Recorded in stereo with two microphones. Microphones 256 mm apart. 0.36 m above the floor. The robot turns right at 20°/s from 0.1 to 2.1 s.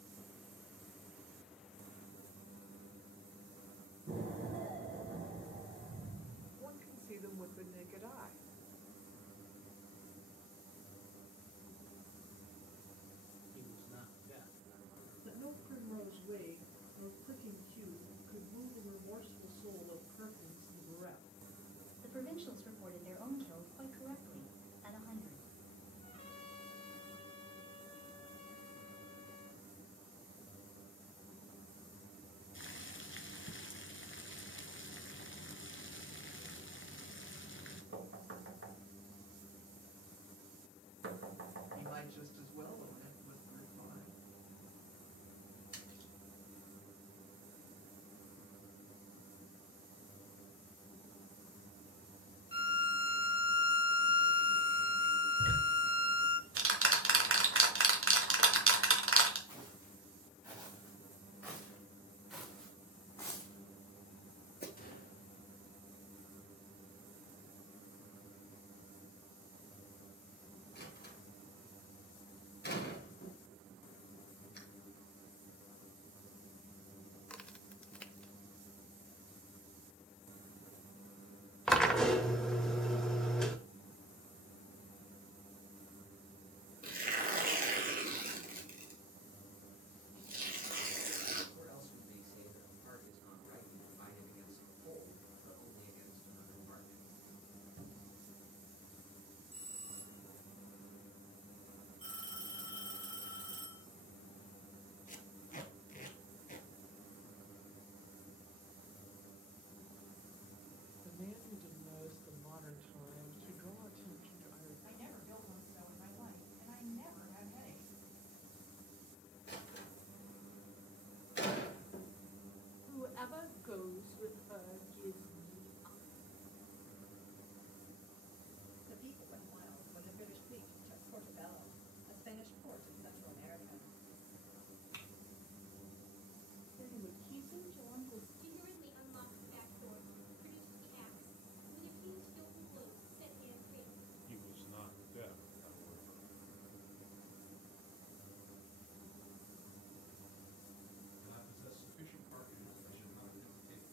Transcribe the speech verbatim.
One can see them with the naked eye. He was not deaf. That no primrose wave, no clicking cue could move the remorseful soul of Perkins and bereft. The provincials reported their own killed quite correctly, at a hundred. He might just as well have went with the reply. Whoever goes with her gives me up. The people went wild when the British fleet took Portobello, a Spanish port in Central America. Then McKeeson John was ignorantly unlocked the back door, produced the axe, with a huge silver blow set in his face. He was not deaf, however. Is that sufficient argument?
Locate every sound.
4.1 s an explosion: 45° right (ahead or behind), 3.5 m
6.6 s a woman speaking: 10° right (ahead or behind), 1.0 m
13.5 s a man speaking: 5° right (ahead or behind), 2 m
15.2 s a woman speaking: 60° right (ahead or behind), 3.5 m
22.0 s a woman speaking: 5° right (ahead or behind), 2 m
26.0 s a trumpet: 20° left (ahead or behind), 1.4 m
32.5 s boiling: 50° left (ahead or behind), 0.8 m
37.9 s knocking: 55° right (ahead or behind), 1.1 m
41.8 s a woman speaking: 60° right (ahead or behind), 4 m
45.7 s a splash: 65° right (ahead or behind), 1.7 m
52.5 s a violin: 40° left (ahead or behind), 0.6 m
55.4 s ticking: 55° right (ahead or behind), 1.4 m
59.5 s footsteps: 20° right (ahead or behind), 3.5 m; by 64.7 s 40° left (ahead or behind), 1.4 m
64.8 s a gunshot: 35° left (ahead or behind), 1.2 m
70.8 s a door slam: 40° left (ahead or behind), 2.5 m
77.3 s a crack: 5° left (ahead or behind), 0.6 m
81.7 s a drill: centre (ahead or behind), 0.9 m
86.8 s tearing paper: 35° right (ahead or behind), 1.5 m
91.5 s a man speaking: 55° right (ahead or behind), 5 m
97.8 s a cupboard door: 60° right (ahead or behind), 1.9 m
99.5 s a bell: 45° right (ahead or behind), 3 m
102.0 s a phone ringing: 30° right (ahead or behind), 3.5 m
105.1 s tape being pulled: 30° left (ahead or behind), 0.9 m
111.0 s a woman speaking: 5° right (ahead or behind), 1.0 m
114.8 s a woman speaking: 10° right (ahead or behind), 3 m
119.5 s a door slam: 45° left (ahead or behind), 1.9 m
122.9 s a woman speaking: 5° left (ahead or behind), 1.2 m
128.9 s a woman speaking: 35° right (ahead or behind), 3.5 m
134.9 s typing on a keyboard: 15° right (ahead or behind), 1.3 m
136.8 s a woman speaking: 20° left (ahead or behind), 1.0 m
138.4 s a woman speaking: 65° right (ahead or behind), 3.5 m
144.3 s a man speaking: 25° left (ahead or behind), 1.0 m
151.2 s a man speaking: 45° left (ahead or behind), 2.5 m